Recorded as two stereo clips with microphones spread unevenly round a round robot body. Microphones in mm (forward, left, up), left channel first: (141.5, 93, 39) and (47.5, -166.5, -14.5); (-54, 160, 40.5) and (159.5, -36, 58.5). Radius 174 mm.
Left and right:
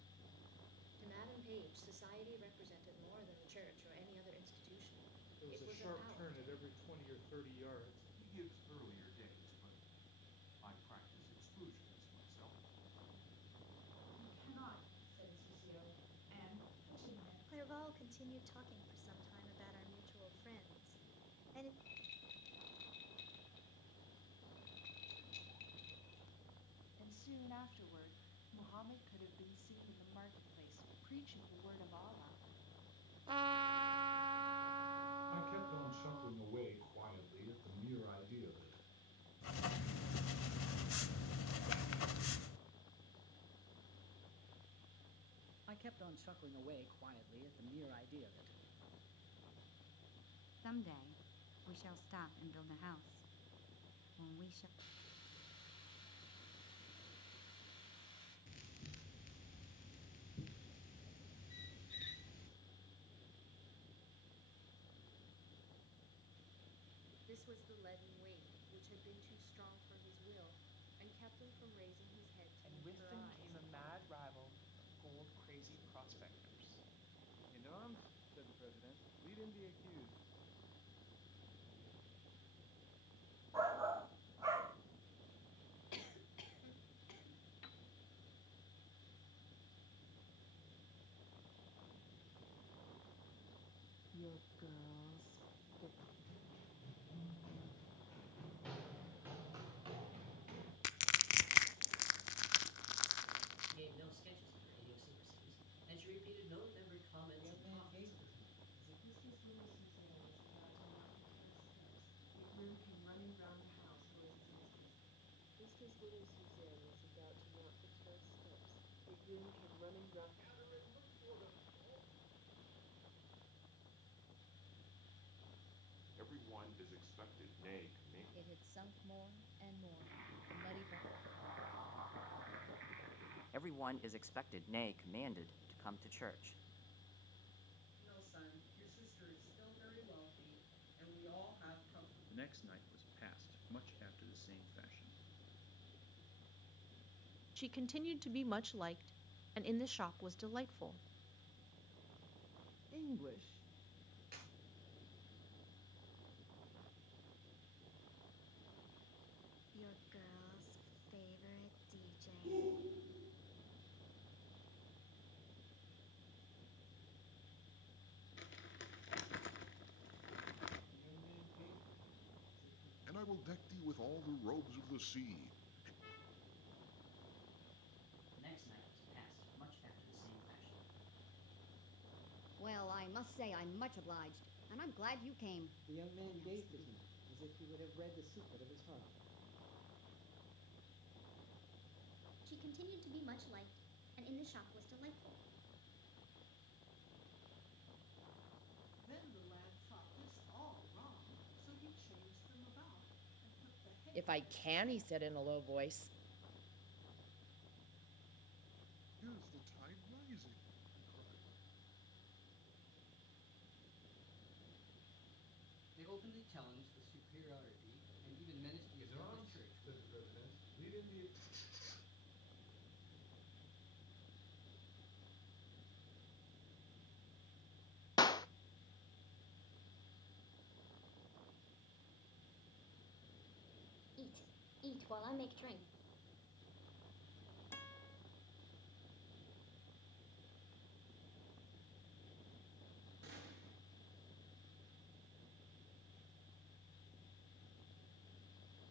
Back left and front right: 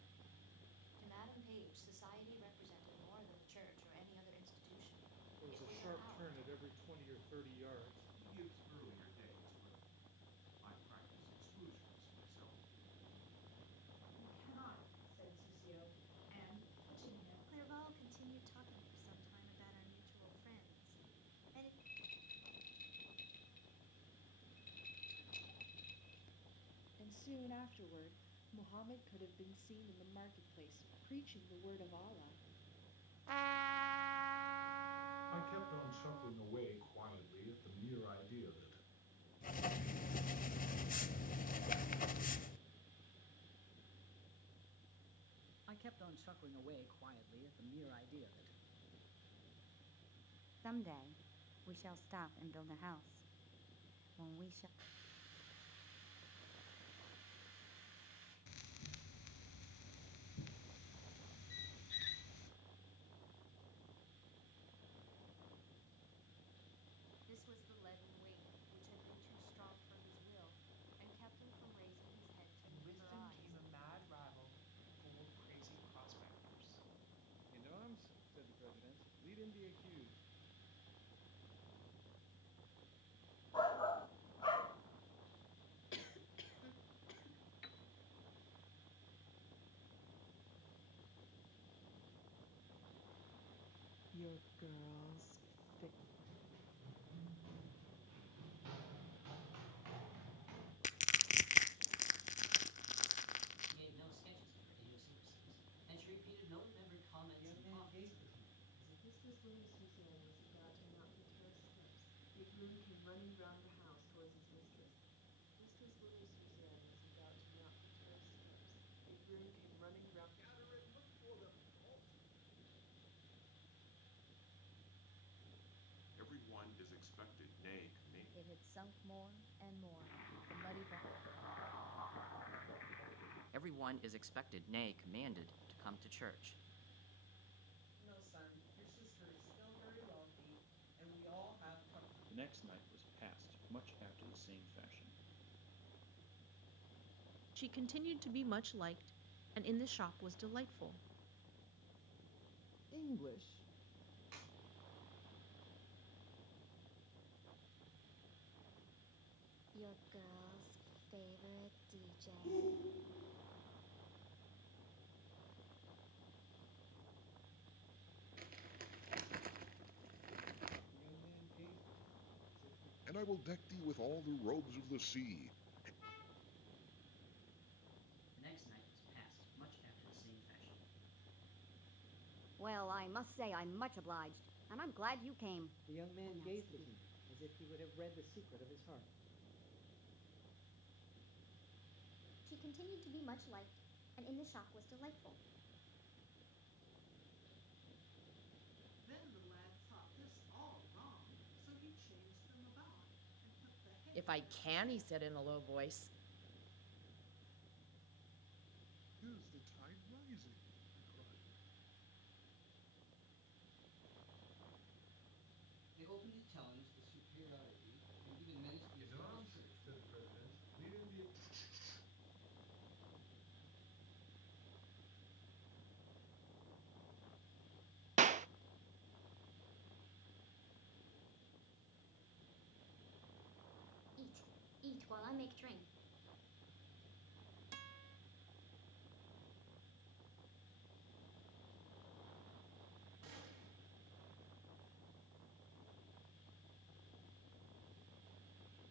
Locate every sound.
1.0 s a woman speaking: 65° right, 3 m
5.4 s a man speaking: 15° left, 1.7 m
8.2 s a man speaking: 10° right, 6 m
14.2 s a woman speaking: 165° right, 6 m
17.5 s a woman speaking: 25° right, 2 m
21.8 s a rattle: 80° left, 1.9 m
27.0 s a woman speaking: 75° left, 1.7 m
33.3 s a trumpet: 35° right, 0.8 m
35.3 s a man speaking: 170° right, 3.5 m
39.4 s writing: 80° left, 0.7 m
45.7 s a man speaking: 85° right, 1.1 m
50.6 s a woman speaking: 40° left, 1.0 m
54.8 s a hiss: straight ahead, 4 m
58.5 s a thud: 125° left, 1.2 m
61.5 s a squeak: 115° left, 0.5 m
67.3 s a woman speaking: 65° right, 1.7 m
72.6 s a woman speaking: 25° right, 3 m
77.5 s a man speaking: 30° right, 1.0 m
83.5 s a shout: 165° right, 0.8 m
85.9 s a cough: 100° left, 2.5 m
87.6 s a piano: 105° left, 1.0 m
94.1 s a woman speaking: 145° left, 0.6 m
96.0 s running footsteps: 15° left, 7.5 m; by 100.7 s 55° right, 4.5 m
100.8 s crushing: 70° left, 0.6 m
103.7 s a man speaking: 50° right, 7.5 m
107.3 s a man speaking: 45° right, 4.5 m
109.0 s a woman speaking: 115° left, 6 m
115.6 s a woman speaking: 45° right, 2 m
120.4 s a man speaking: 170° right, 2.5 m
126.2 s a man speaking: 170° left, 2 m
128.3 s a woman speaking: 125° right, 0.8 m
130.0 s boiling: 170° right, 2.5 m
133.5 s a man speaking: 20° right, 0.7 m
138.0 s a woman speaking: 20° left, 4.5 m
142.3 s a man speaking: 25° left, 1.1 m
147.6 s a woman speaking: 35° right, 0.5 m
152.9 s a woman speaking: 170° right, 0.7 m
154.3 s a clap: 55° right, 6 m
159.7 s a woman speaking: 30° left, 1.0 m
162.4 s a shout: 170° right, 1.8 m
168.4 s crumpling: 20° left, 1.1 m
170.9 s a man speaking: 85° left, 4.5 m
173.1 s a man speaking: 100° left, 0.6 m
176.0 s a trumpet: 130° left, 1.6 m
178.4 s a man speaking: 95° left, 5.5 m
182.6 s a woman speaking: 40° left, 0.7 m
185.9 s a man speaking: 145° right, 1.3 m
192.5 s a woman speaking: 145° right, 1.6 m
199.0 s a woman speaking: straight ahead, 7.5 m
204.2 s a woman speaking: 70° right, 0.6 m
209.2 s a man speaking: 90° right, 1.1 m
216.0 s a man speaking: 20° right, 6.5 m
219.0 s a man speaking: straight ahead, 8 m
221.3 s a squeak: 10° right, 7 m
228.2 s a clap: 10° right, 0.5 m
234.2 s a woman speaking: 5° right, 2.5 m
237.7 s a guitar: 15° right, 0.7 m
243.2 s a gunshot: 60° right, 7.5 m